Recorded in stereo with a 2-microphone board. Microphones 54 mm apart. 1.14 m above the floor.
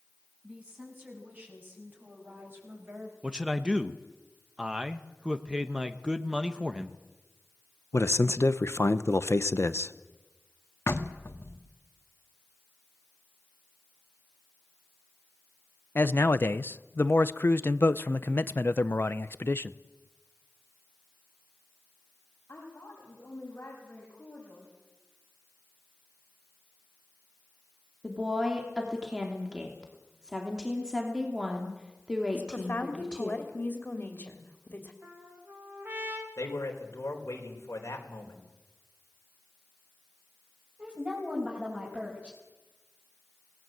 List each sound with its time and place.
0.4 s a woman speaking: 30° right (ahead or behind), 8 m; by 3.1 s 45° right (ahead or behind), 5 m
3.2 s a man speaking: 15° right (ahead or behind), 1.1 m
7.9 s a man speaking: 50° left (ahead or behind), 1.0 m
10.9 s knocking: 50° left (ahead or behind), 1.6 m
15.9 s a man speaking: 40° left (ahead or behind), 0.8 m
22.5 s a woman speaking: 40° left (ahead or behind), 8 m
28.0 s a woman speaking: 15° right (ahead or behind), 3 m
32.3 s a woman speaking: 35° left (ahead or behind), 3 m
35.0 s a trumpet: 40° right (ahead or behind), 4.5 m
36.4 s a man speaking: 55° left (ahead or behind), 4.5 m
40.8 s a woman speaking: 20° right (ahead or behind), 6.5 m